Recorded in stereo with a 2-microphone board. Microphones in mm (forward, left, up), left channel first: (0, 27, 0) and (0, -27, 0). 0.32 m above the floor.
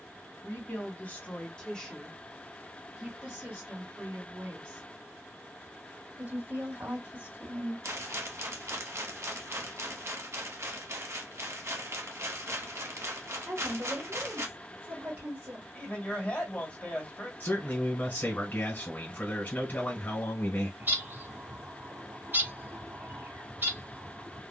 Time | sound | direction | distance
0.4 | a woman speaking | 45° left (ahead or behind) | 1.4 m
6.2 | a woman speaking | 40° right (ahead or behind) | 2 m
7.8 | a rattle | 60° right (ahead or behind) | 0.7 m
13.5 | a woman speaking | 40° right (ahead or behind) | 1.3 m
15.7 | a man speaking | 30° left (ahead or behind) | 1.5 m
17.4 | a man speaking | 35° left (ahead or behind) | 1.1 m
20.8 | a bird | 40° right (ahead or behind) | 0.6 m